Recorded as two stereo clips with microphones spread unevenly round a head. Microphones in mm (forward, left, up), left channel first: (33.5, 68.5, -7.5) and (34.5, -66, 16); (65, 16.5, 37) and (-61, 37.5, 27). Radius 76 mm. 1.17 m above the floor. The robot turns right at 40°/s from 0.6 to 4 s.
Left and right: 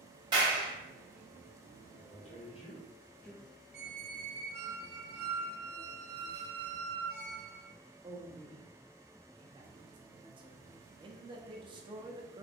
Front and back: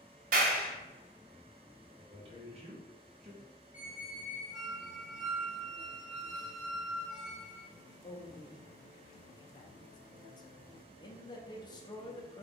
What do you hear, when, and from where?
0.3 s a clap: 155° right, 0.9 m; by 0.7 s 150° right, 0.9 m
2.0 s a man speaking: 115° left, 1.3 m; by 3.4 s 175° left, 1.3 m
3.7 s a squeak: 110° right, 0.6 m; by 7.7 s 100° right, 0.6 m
8.0 s a man speaking: 45° right, 0.7 m